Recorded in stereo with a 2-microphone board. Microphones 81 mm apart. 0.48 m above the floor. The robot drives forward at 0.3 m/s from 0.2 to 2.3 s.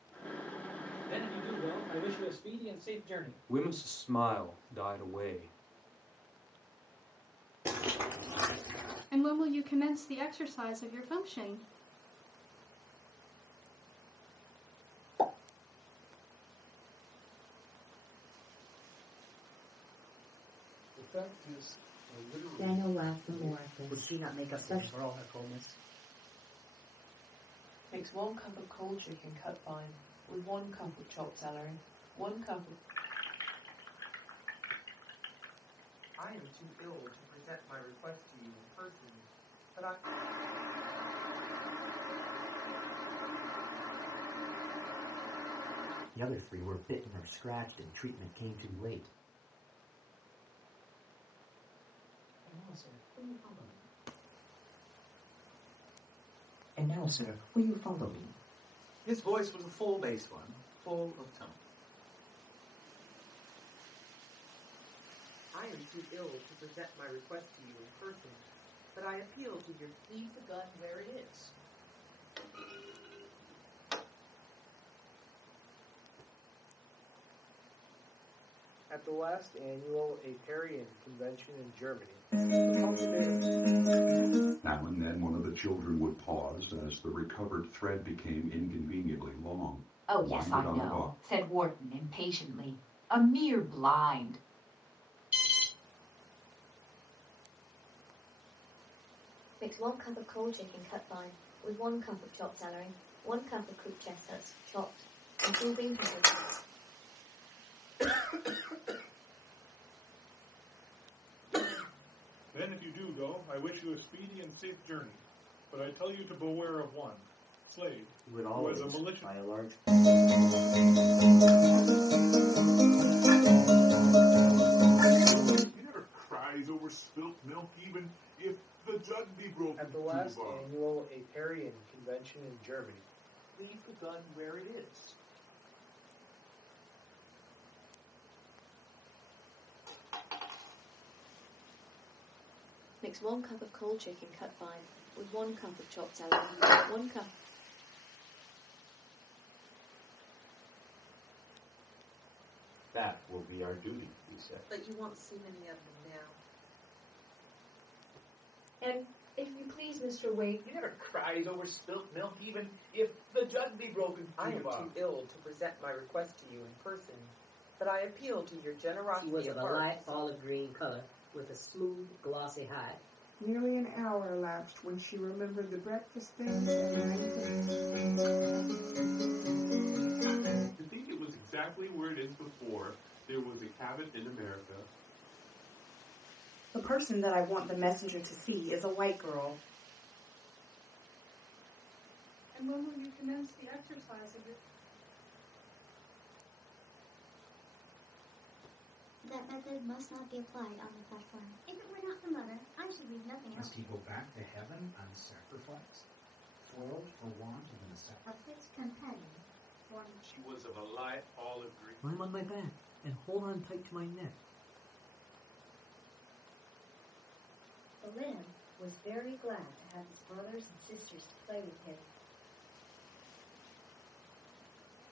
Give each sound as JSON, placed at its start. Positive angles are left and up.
{"t": 1.1, "sound": "a man speaking", "side_deg": 0, "distance_m": 1.6}
{"t": 3.5, "sound": "a man speaking", "side_deg": 10, "distance_m": 0.7}
{"t": 7.7, "sound": "footsteps", "side_deg": -30, "distance_m": 0.6}
{"t": 9.1, "sound": "a woman speaking", "side_deg": -5, "distance_m": 0.9}
{"t": 15.2, "sound": "a pop", "side_deg": -20, "distance_m": 2.5}
{"t": 21.0, "sound": "a man speaking", "side_deg": -15, "distance_m": 1.8}
{"t": 22.6, "sound": "a woman speaking", "side_deg": -45, "distance_m": 1.7}
{"t": 23.9, "sound": "a man speaking", "side_deg": -35, "distance_m": 1.3}
{"t": 27.9, "sound": "a woman speaking", "side_deg": 10, "distance_m": 1.7}
{"t": 32.9, "sound": "keys jangling", "side_deg": 45, "distance_m": 0.7}
{"t": 36.2, "sound": "a woman speaking", "side_deg": 25, "distance_m": 1.8}
{"t": 40.0, "sound": "boiling", "side_deg": -35, "distance_m": 1.8}
{"t": 46.1, "sound": "a man speaking", "side_deg": -30, "distance_m": 1.1}
{"t": 52.5, "sound": "a man speaking", "side_deg": -10, "distance_m": 2.5}
{"t": 56.8, "sound": "a man speaking", "side_deg": 20, "distance_m": 1.3}
{"t": 59.0, "sound": "a man speaking", "side_deg": 10, "distance_m": 1.5}
{"t": 65.5, "sound": "a woman speaking", "side_deg": -30, "distance_m": 1.3}
{"t": 70.1, "sound": "a woman speaking", "side_deg": 0, "distance_m": 1.9}
{"t": 72.4, "sound": "a clunk", "side_deg": 5, "distance_m": 0.7}
{"t": 78.9, "sound": "a man speaking", "side_deg": -10, "distance_m": 0.8}
{"t": 82.3, "sound": "a guitar", "side_deg": 25, "distance_m": 1.1}
{"t": 84.6, "sound": "a man speaking", "side_deg": 25, "distance_m": 1.5}
{"t": 90.1, "sound": "a woman speaking", "side_deg": -5, "distance_m": 2.0}
{"t": 95.3, "sound": "an alarm", "side_deg": -20, "distance_m": 1.4}
{"t": 99.6, "sound": "a woman speaking", "side_deg": -15, "distance_m": 2.5}
{"t": 105.4, "sound": "keys jangling", "side_deg": 30, "distance_m": 0.7}
{"t": 108.0, "sound": "a cough", "side_deg": -5, "distance_m": 1.1}
{"t": 112.5, "sound": "a man speaking", "side_deg": 20, "distance_m": 0.9}
{"t": 118.3, "sound": "a man speaking", "side_deg": 20, "distance_m": 1.0}
{"t": 119.9, "sound": "a guitar", "side_deg": -55, "distance_m": 0.8}
{"t": 125.7, "sound": "a man speaking", "side_deg": -40, "distance_m": 1.3}
{"t": 129.8, "sound": "a man speaking", "side_deg": -10, "distance_m": 1.6}
{"t": 133.6, "sound": "a woman speaking", "side_deg": -35, "distance_m": 1.8}
{"t": 139.9, "sound": "a dropped coin", "side_deg": -35, "distance_m": 1.1}
{"t": 143.0, "sound": "a woman speaking", "side_deg": -15, "distance_m": 0.8}
{"t": 146.3, "sound": "dishes clattering", "side_deg": 50, "distance_m": 0.9}
{"t": 152.9, "sound": "a man speaking", "side_deg": -45, "distance_m": 2.0}
{"t": 154.7, "sound": "a woman speaking", "side_deg": -5, "distance_m": 1.1}
{"t": 158.8, "sound": "a woman speaking", "side_deg": -15, "distance_m": 1.7}
{"t": 160.7, "sound": "a man speaking", "side_deg": -15, "distance_m": 1.8}
{"t": 164.4, "sound": "a woman speaking", "side_deg": -15, "distance_m": 1.7}
{"t": 169.1, "sound": "a man speaking", "side_deg": 35, "distance_m": 1.5}
{"t": 173.4, "sound": "a woman speaking", "side_deg": 40, "distance_m": 1.3}
{"t": 176.5, "sound": "a guitar", "side_deg": -15, "distance_m": 1.7}
{"t": 180.8, "sound": "a man speaking", "side_deg": 20, "distance_m": 1.7}
{"t": 186.7, "sound": "a woman speaking", "side_deg": 30, "distance_m": 1.1}
{"t": 192.5, "sound": "a woman speaking", "side_deg": -45, "distance_m": 2.0}
{"t": 199.2, "sound": "a woman speaking", "side_deg": 10, "distance_m": 1.1}
{"t": 201.7, "sound": "a woman speaking", "side_deg": 15, "distance_m": 1.0}
{"t": 203.5, "sound": "a man speaking", "side_deg": -30, "distance_m": 2.0}
{"t": 208.2, "sound": "a woman speaking", "side_deg": -40, "distance_m": 2.5}
{"t": 210.2, "sound": "a man speaking", "side_deg": -10, "distance_m": 2.5}
{"t": 212.0, "sound": "a man speaking", "side_deg": -10, "distance_m": 0.8}
{"t": 218.0, "sound": "a woman speaking", "side_deg": 5, "distance_m": 1.8}